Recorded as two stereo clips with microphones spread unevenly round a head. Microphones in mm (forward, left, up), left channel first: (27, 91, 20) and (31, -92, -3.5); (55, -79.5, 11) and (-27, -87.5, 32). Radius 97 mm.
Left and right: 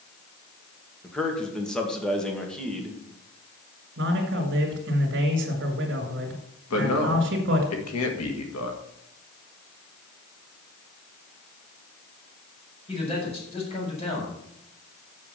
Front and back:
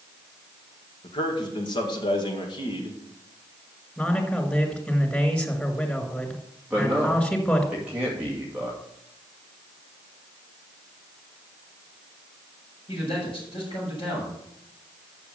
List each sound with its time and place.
1.0 s a man speaking: 5° left, 2 m
4.0 s a man speaking: 65° right, 2.5 m
6.7 s a man speaking: 100° left, 1.9 m
12.9 s a man speaking: 35° left, 5 m